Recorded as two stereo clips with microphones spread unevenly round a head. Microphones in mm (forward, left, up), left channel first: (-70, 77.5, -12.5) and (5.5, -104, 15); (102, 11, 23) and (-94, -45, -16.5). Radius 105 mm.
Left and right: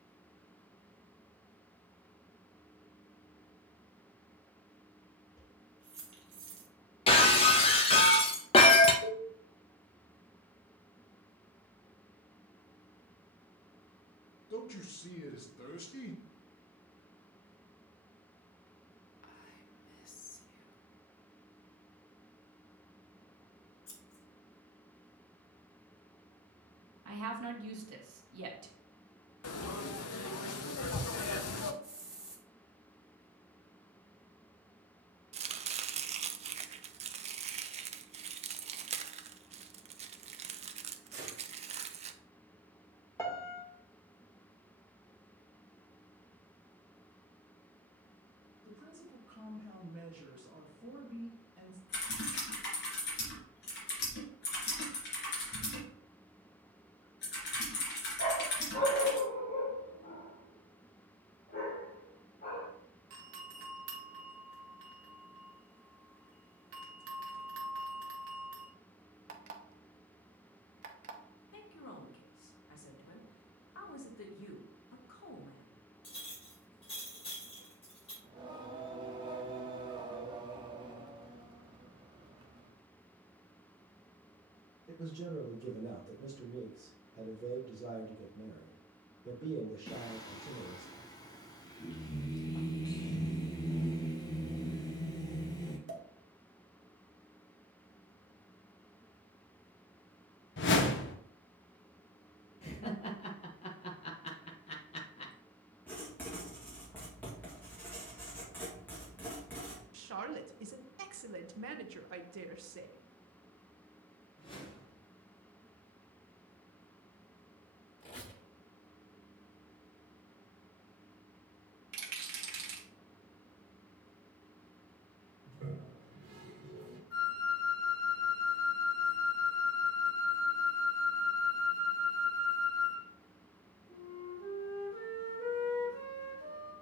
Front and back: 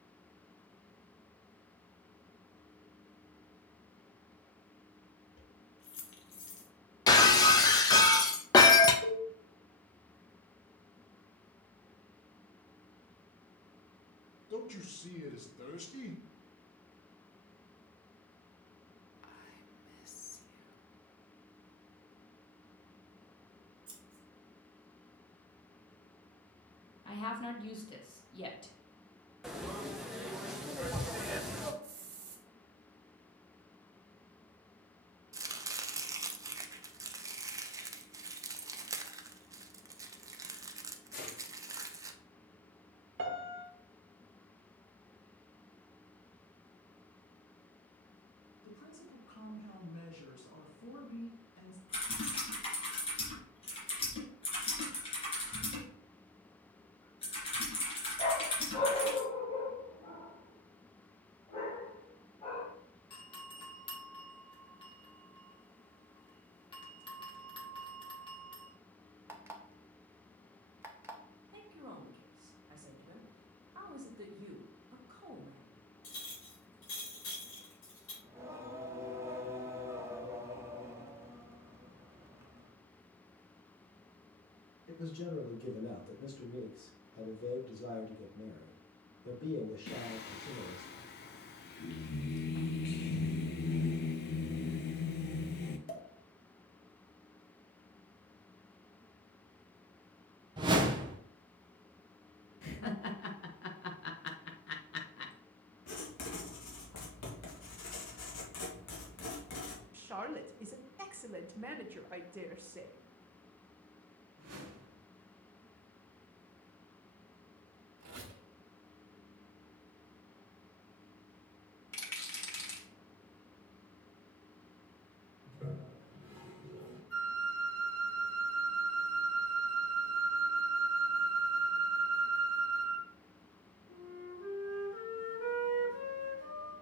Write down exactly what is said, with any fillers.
Don't you see it is thirsty? I miss you. I have not used this yet. The principal compound measures are four B and that you, a coal man. It was generally given out that Mister Riggs had a vague desire to get married, but Bea was shy and timorous. Charlotte is an excellent manager, I dare say.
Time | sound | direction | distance
5.4 | keys jangling | 35° left | 1.4 m
7.1 | breaking glass | 55° left | 0.5 m
9.0 | a cowbell | 70° left | 1.0 m
14.5 | a man speaking | 75° left | 1.4 m
19.2 | whispering | 60° left | 0.9 m
23.9 | scissors | 125° left | 2.5 m
27.1 | a woman speaking | 50° right | 1.7 m
29.4 | frying | 105° left | 0.6 m
31.8 | a hiss | 150° right | 1.4 m
35.3 | chopping | 115° right | 0.6 m
41.1 | a gunshot | 15° right | 1.4 m
43.2 | a piano | 170° right | 1.2 m
48.6 | a woman speaking | 15° left | 2.5 m
51.9 | typing on a keyboard | 70° left | 3 m
58.2 | a dog barking | 65° left | 1.7 m
63.1 | a doorbell | 55° right | 1.6 m
69.3 | an alarm clock | 80° right | 0.9 m
71.5 | a woman speaking | 125° left | 1.7 m
76.0 | a clink | 45° left | 4 m
78.2 | singing | 80° right | 0.9 m
84.9 | a man speaking | 35° left | 4 m
89.9 | singing | 55° left | 0.6 m
95.9 | a pop | 30° right | 1.2 m
100.6 | a whoosh | 130° left | 0.7 m
102.6 | laughter | 50° left | 1.1 m
105.9 | writing | 30° left | 1.7 m
109.9 | a woman speaking | 85° right | 0.8 m
114.4 | a whoosh | 175° left | 1.7 m
118.0 | a squeak | 175° left | 2 m
121.9 | a rattle | 50° right | 1.5 m
125.5 | a toilet flushing | 80° right | 1.6 m
127.1 | a flute | 25° left | 3 m
133.9 | a flute | 40° left | 3 m